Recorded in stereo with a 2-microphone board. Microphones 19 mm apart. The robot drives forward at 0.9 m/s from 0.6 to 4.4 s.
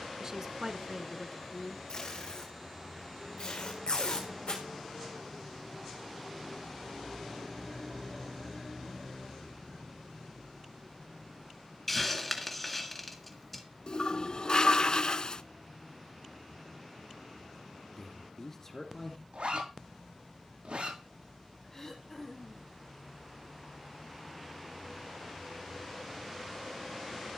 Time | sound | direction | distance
0.2 | a woman speaking | 25° right (ahead or behind) | 1.3 m
1.9 | tape being pulled | 45° left (ahead or behind) | 5 m
11.9 | a hiss | 10° left (ahead or behind) | 2 m
13.9 | a toilet flushing | 45° left (ahead or behind) | 0.6 m
18.0 | a man speaking | 20° left (ahead or behind) | 3 m
19.3 | a zipper | 80° right | 5.5 m
21.7 | throat clearing | 25° left (ahead or behind) | 4.5 m